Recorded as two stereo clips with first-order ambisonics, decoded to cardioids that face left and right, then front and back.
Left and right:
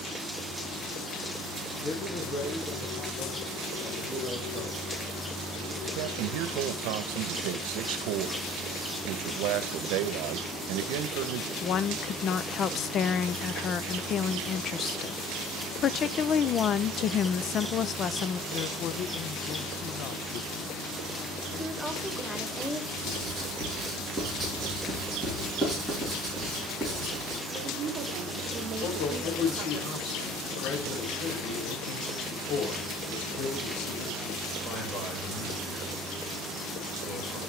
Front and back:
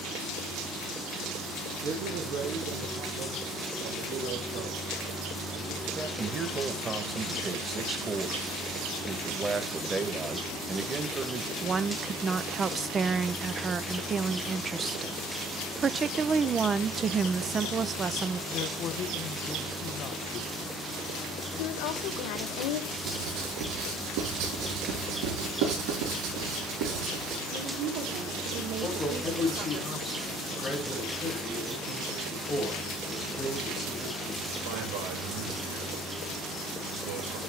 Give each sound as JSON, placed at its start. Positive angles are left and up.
{"t": 1.8, "sound": "a man speaking", "azimuth_deg": 140, "distance_m": 2.5}
{"t": 5.8, "sound": "a man speaking", "azimuth_deg": -105, "distance_m": 1.2}
{"t": 11.6, "sound": "a woman speaking", "azimuth_deg": 125, "distance_m": 0.5}
{"t": 18.5, "sound": "a man speaking", "azimuth_deg": 55, "distance_m": 0.5}
{"t": 21.6, "sound": "a woman speaking", "azimuth_deg": -5, "distance_m": 1.2}
{"t": 23.1, "sound": "writing", "azimuth_deg": -175, "distance_m": 6.0}
{"t": 27.5, "sound": "a woman speaking", "azimuth_deg": -155, "distance_m": 3.5}
{"t": 28.8, "sound": "a man speaking", "azimuth_deg": 90, "distance_m": 6.0}
{"t": 34.6, "sound": "a man speaking", "azimuth_deg": 175, "distance_m": 6.5}